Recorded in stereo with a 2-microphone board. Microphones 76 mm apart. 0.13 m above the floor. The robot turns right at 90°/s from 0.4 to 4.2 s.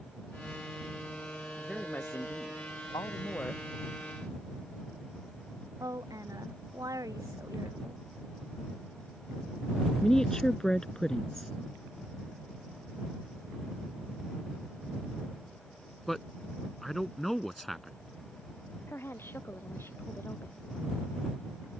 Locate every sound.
1.6 s a woman speaking: 15° right; by 3.5 s 160° left
5.8 s a woman speaking: 50° right (ahead or behind)
10.0 s a woman speaking: 10° left (ahead or behind)
16.1 s a man speaking: 5° left (ahead or behind)
18.9 s a woman speaking: 35° left (ahead or behind)